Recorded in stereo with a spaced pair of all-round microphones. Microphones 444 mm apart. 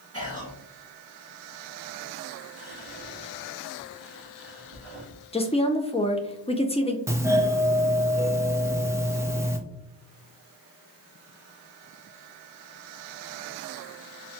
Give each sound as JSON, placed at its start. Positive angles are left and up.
{"t": 0.1, "sound": "whispering", "side_deg": -30, "distance_m": 1.8}
{"t": 2.6, "sound": "whispering", "side_deg": -60, "distance_m": 1.4}
{"t": 5.3, "sound": "a woman speaking", "side_deg": 15, "distance_m": 0.5}
{"t": 7.1, "sound": "a doorbell", "side_deg": -5, "distance_m": 0.5}